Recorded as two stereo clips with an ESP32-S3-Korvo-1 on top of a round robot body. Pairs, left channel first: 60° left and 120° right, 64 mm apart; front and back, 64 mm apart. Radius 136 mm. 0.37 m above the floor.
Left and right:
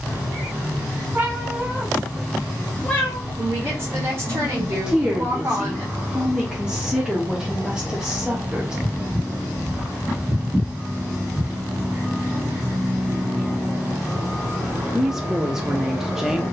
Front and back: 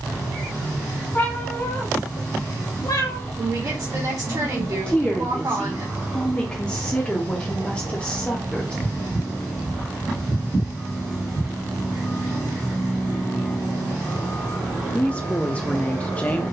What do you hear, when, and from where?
1.1 s a cat meowing: 60° right, 1.8 m; by 3.2 s straight ahead, 1.6 m
3.4 s a woman speaking: 165° right, 1.6 m
4.9 s a woman speaking: 55° right, 1.2 m
14.9 s a woman speaking: 45° right, 0.8 m